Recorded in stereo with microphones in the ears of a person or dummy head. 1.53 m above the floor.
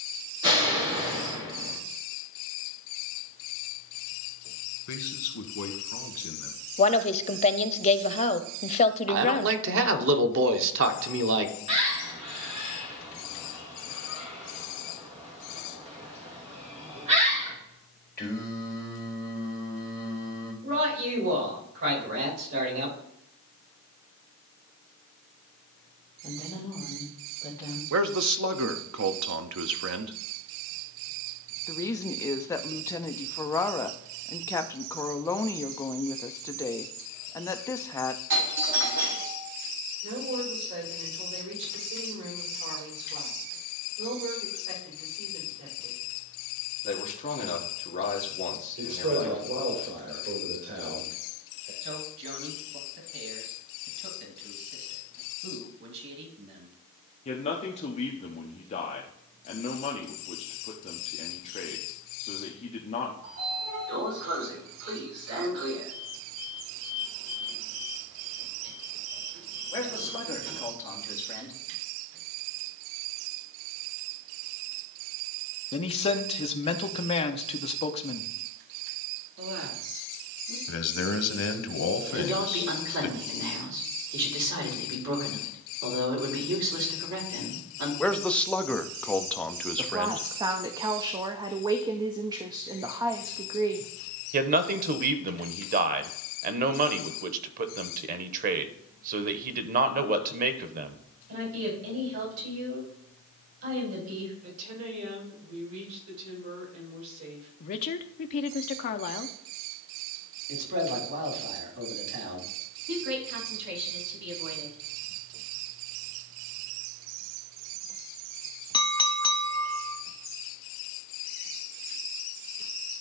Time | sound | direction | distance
0.4 | a door slam | 25° right (ahead or behind) | 2.5 m
4.9 | a man speaking | 80° left | 1.5 m
6.8 | a woman speaking | 35° left (ahead or behind) | 0.5 m
9.1 | a man speaking | 75° right (ahead or behind) | 0.9 m
11.7 | a bird | 35° right (ahead or behind) | 1.7 m
18.2 | singing | 15° left (ahead or behind) | 3 m
20.6 | a man speaking | 90° right | 4.5 m
26.2 | a woman speaking | 20° left (ahead or behind) | 2 m
27.9 | a man speaking | 65° right (ahead or behind) | 0.7 m
31.7 | a woman speaking | 15° left (ahead or behind) | 0.5 m
38.3 | a doorbell | 65° right (ahead or behind) | 2.5 m
40.0 | a woman speaking | 85° right | 5 m
46.8 | a man speaking | 35° left (ahead or behind) | 1.5 m
48.8 | a man speaking | 85° right | 3.5 m
51.8 | a man speaking | 60° right (ahead or behind) | 1.8 m
57.2 | a man speaking | 35° left (ahead or behind) | 0.9 m
63.2 | a sliding door | 80° right | 5.5 m
69.7 | a man speaking | 20° left (ahead or behind) | 2.5 m
75.7 | a man speaking | 30° left (ahead or behind) | 0.8 m
79.4 | a woman speaking | 65° right (ahead or behind) | 3 m
80.7 | a man speaking | 85° left | 1.1 m
82.1 | a man speaking | 70° right (ahead or behind) | 4 m
88.0 | a man speaking | 10° left (ahead or behind) | 0.6 m
89.8 | a woman speaking | 20° right (ahead or behind) | 0.6 m
94.3 | a man speaking | 50° right (ahead or behind) | 0.9 m
101.3 | a woman speaking | 80° right | 5 m
104.4 | a woman speaking | 90° right | 4.5 m
107.6 | a woman speaking | 40° left (ahead or behind) | 0.5 m
110.5 | a man speaking | 70° right (ahead or behind) | 3 m
112.9 | a woman speaking | 65° right (ahead or behind) | 2 m
118.7 | a clink | 20° left (ahead or behind) | 0.8 m